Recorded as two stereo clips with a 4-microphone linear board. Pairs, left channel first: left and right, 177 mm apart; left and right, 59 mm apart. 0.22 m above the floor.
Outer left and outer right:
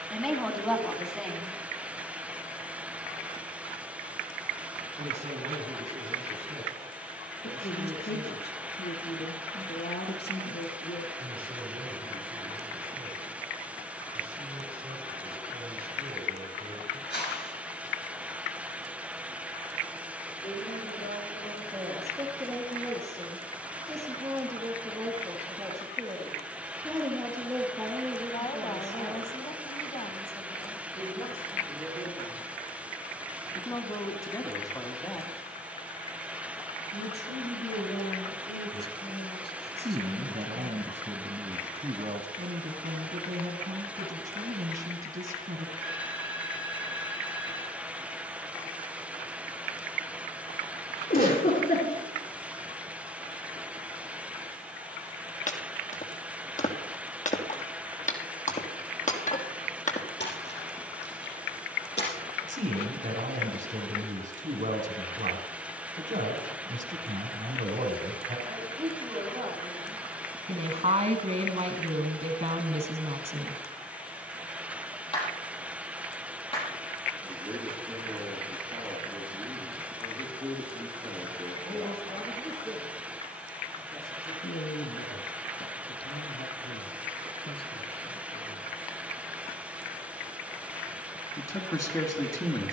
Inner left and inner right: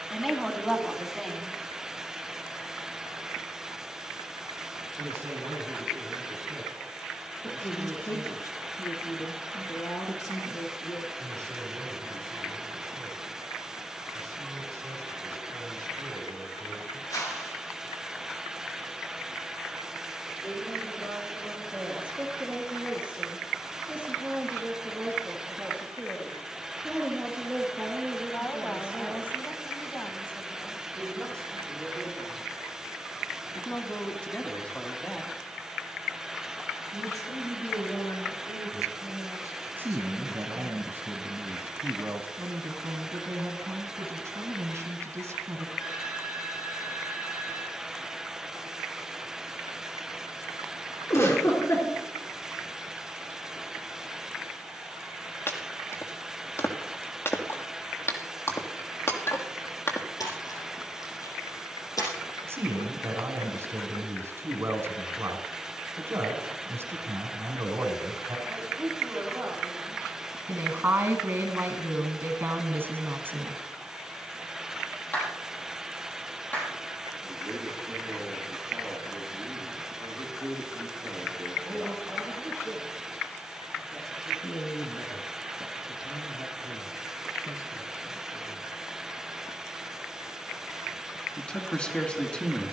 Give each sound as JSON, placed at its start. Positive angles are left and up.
{"t": 0.1, "sound": "a woman speaking", "side_deg": 0, "distance_m": 2.0}
{"t": 5.0, "sound": "a man speaking", "side_deg": -40, "distance_m": 2.0}
{"t": 7.4, "sound": "a woman speaking", "side_deg": 65, "distance_m": 4.0}
{"t": 11.2, "sound": "a man speaking", "side_deg": -55, "distance_m": 4.0}
{"t": 17.1, "sound": "a whoosh", "side_deg": 70, "distance_m": 4.0}
{"t": 20.4, "sound": "a woman speaking", "side_deg": 50, "distance_m": 8.5}
{"t": 21.7, "sound": "a woman speaking", "side_deg": -15, "distance_m": 4.5}
{"t": 28.3, "sound": "a woman speaking", "side_deg": 30, "distance_m": 1.5}
{"t": 30.9, "sound": "a man speaking", "side_deg": 20, "distance_m": 6.5}
{"t": 33.5, "sound": "a man speaking", "side_deg": 20, "distance_m": 1.2}
{"t": 36.9, "sound": "a man speaking", "side_deg": 70, "distance_m": 3.5}
{"t": 39.8, "sound": "a man speaking", "side_deg": -35, "distance_m": 1.4}
{"t": 42.4, "sound": "a woman speaking", "side_deg": -55, "distance_m": 1.9}
{"t": 45.8, "sound": "a phone ringing", "side_deg": 70, "distance_m": 6.5}
{"t": 51.1, "sound": "a giggle", "side_deg": 50, "distance_m": 3.5}
{"t": 55.5, "sound": "chopping", "side_deg": 45, "distance_m": 1.4}
{"t": 60.2, "sound": "a splash", "side_deg": 75, "distance_m": 4.0}
{"t": 62.5, "sound": "a man speaking", "side_deg": -50, "distance_m": 2.5}
{"t": 68.5, "sound": "a woman speaking", "side_deg": -30, "distance_m": 1.7}
{"t": 70.5, "sound": "a woman speaking", "side_deg": -40, "distance_m": 1.7}
{"t": 75.1, "sound": "a clap", "side_deg": 30, "distance_m": 6.5}
{"t": 77.2, "sound": "a man speaking", "side_deg": -5, "distance_m": 8.0}
{"t": 81.5, "sound": "a man speaking", "side_deg": 5, "distance_m": 4.5}
{"t": 84.4, "sound": "a man speaking", "side_deg": 70, "distance_m": 3.0}
{"t": 91.4, "sound": "a man speaking", "side_deg": 20, "distance_m": 2.5}